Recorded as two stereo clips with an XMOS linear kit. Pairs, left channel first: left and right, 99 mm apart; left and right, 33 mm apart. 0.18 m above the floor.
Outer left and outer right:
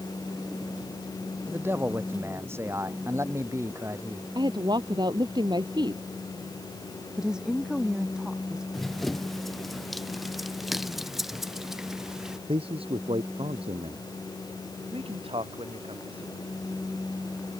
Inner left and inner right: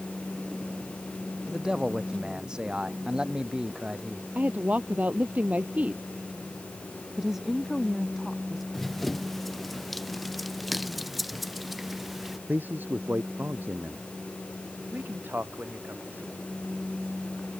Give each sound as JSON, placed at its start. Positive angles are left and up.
{"t": 1.5, "sound": "a man speaking", "side_deg": -25}
{"t": 4.3, "sound": "a woman speaking", "side_deg": -50}
{"t": 7.2, "sound": "a woman speaking", "side_deg": -10}
{"t": 8.7, "sound": "running footsteps", "side_deg": 0}
{"t": 12.5, "sound": "a man speaking", "side_deg": -80}
{"t": 14.9, "sound": "a man speaking", "side_deg": -75}